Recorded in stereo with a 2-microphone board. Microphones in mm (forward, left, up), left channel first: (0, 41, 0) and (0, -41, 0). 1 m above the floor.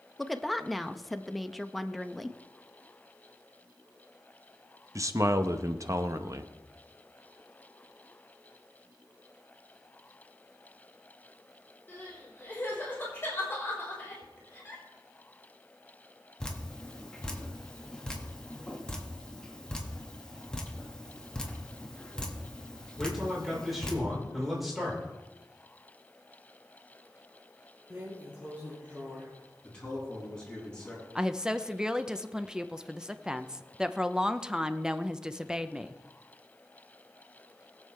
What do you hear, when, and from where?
0.2 s a woman speaking: centre (ahead or behind), 0.7 m
5.0 s a man speaking: 40° right (ahead or behind), 0.8 m
11.9 s crying: 25° left (ahead or behind), 4 m
16.4 s dripping: 10° left (ahead or behind), 1.6 m
23.0 s a man speaking: centre (ahead or behind), 4 m
27.9 s a drawer: 20° right (ahead or behind), 6 m
29.6 s a man speaking: 10° left (ahead or behind), 7 m
31.1 s a woman speaking: 10° right (ahead or behind), 0.6 m